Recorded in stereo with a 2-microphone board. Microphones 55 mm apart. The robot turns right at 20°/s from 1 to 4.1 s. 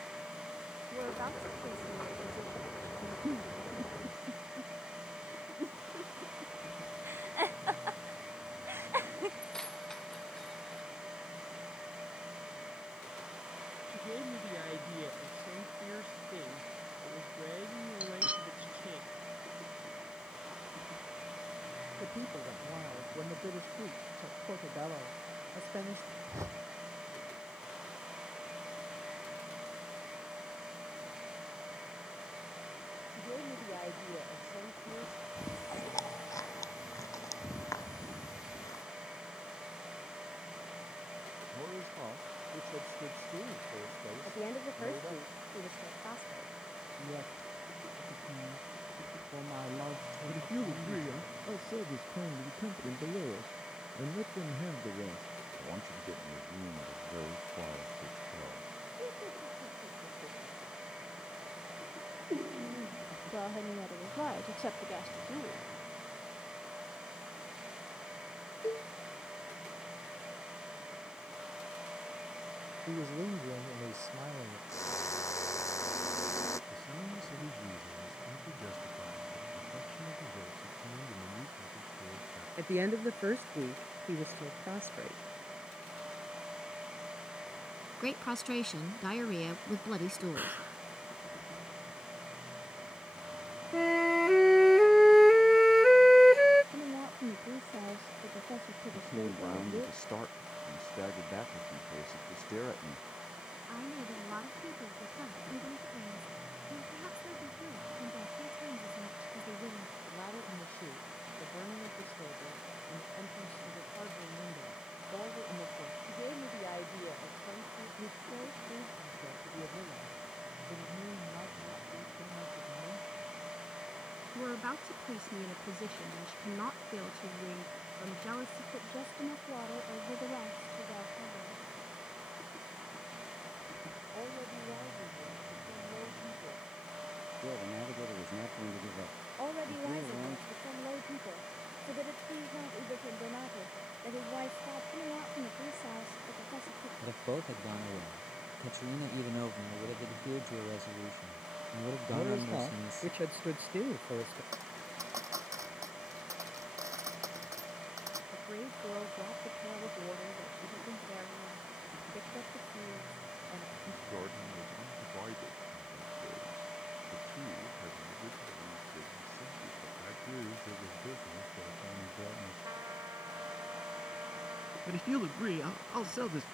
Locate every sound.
0.9 s a woman speaking: 120° right; by 3.1 s 75° right
3.2 s a giggle: 60° right (ahead or behind); by 9.3 s 45° right (ahead or behind)
9.4 s keys jangling: 10° left (ahead or behind)
13.9 s a woman speaking: 25° right (ahead or behind)
18.0 s cutlery clinking: 25° right (ahead or behind)
22.0 s a woman speaking: 45° right (ahead or behind)
26.3 s a whoosh: 70° right (ahead or behind)
33.1 s a woman speaking: 50° left (ahead or behind)
35.4 s chewing: 80° left
41.5 s a man speaking: 50° right (ahead or behind)
44.2 s a woman speaking: 35° left (ahead or behind)
47.0 s a woman speaking: 70° right (ahead or behind)
50.3 s a man speaking: 5° right (ahead or behind)
55.6 s a man speaking: 70° right (ahead or behind)
59.0 s laughter: 55° right (ahead or behind)
63.3 s a woman speaking: 20° left (ahead or behind)
68.6 s a cowbell: 55° left (ahead or behind)
72.9 s a man speaking: 65° right (ahead or behind)
74.7 s a drill: 70° left (ahead or behind)
76.7 s a man speaking: 10° left (ahead or behind)
82.6 s a woman speaking: 45° right (ahead or behind)
88.0 s a woman speaking: 5° left (ahead or behind)
90.3 s a gunshot: 35° right (ahead or behind)
93.7 s a flute: centre (ahead or behind)
96.7 s a woman speaking: 60° right (ahead or behind)
98.9 s a man speaking: 15° left (ahead or behind)
103.7 s a woman speaking: 25° right (ahead or behind)
110.0 s a woman speaking: 25° left (ahead or behind)
116.0 s a woman speaking: 60° left (ahead or behind)
118.0 s a woman speaking: 40° right (ahead or behind)
124.3 s a woman speaking: 20° right (ahead or behind)
128.7 s a woman speaking: 35° left (ahead or behind)
134.1 s a woman speaking: 70° right (ahead or behind)
137.3 s a man speaking: 65° right (ahead or behind)
139.4 s a woman speaking: 40° right (ahead or behind)
144.9 s a woman speaking: 40° left (ahead or behind)
147.0 s a man speaking: 70° right (ahead or behind)
152.1 s a man speaking: 30° right (ahead or behind)
154.5 s a dropped coin: 75° right (ahead or behind)
158.3 s a woman speaking: 30° right (ahead or behind)
163.9 s a man speaking: 50° right (ahead or behind)
170.0 s a man speaking: 45° left (ahead or behind)
172.6 s a trumpet: 80° right
174.9 s a man speaking: 15° right (ahead or behind)